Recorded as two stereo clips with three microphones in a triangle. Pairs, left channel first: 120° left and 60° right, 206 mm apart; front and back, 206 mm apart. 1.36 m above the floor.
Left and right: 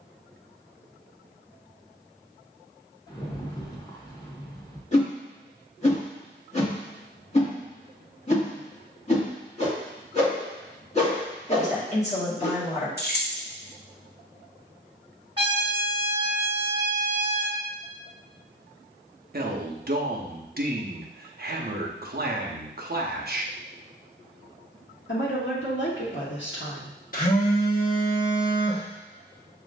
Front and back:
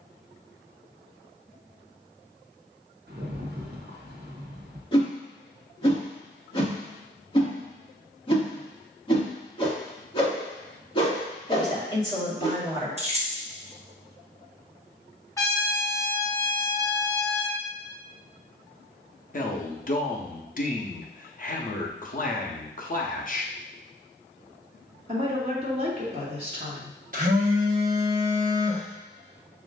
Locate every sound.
3.1 s a rattle: 175° right, 0.8 m
4.9 s a whoosh: 65° left, 1.8 m
11.5 s a woman speaking: 65° left, 2 m
13.0 s keys jangling: 135° left, 0.9 m
15.4 s a trumpet: 55° right, 1.2 m
19.3 s a man speaking: 35° right, 0.8 m
25.1 s a woman speaking: 125° left, 1.1 m
27.1 s a phone buzzing: 150° left, 1.0 m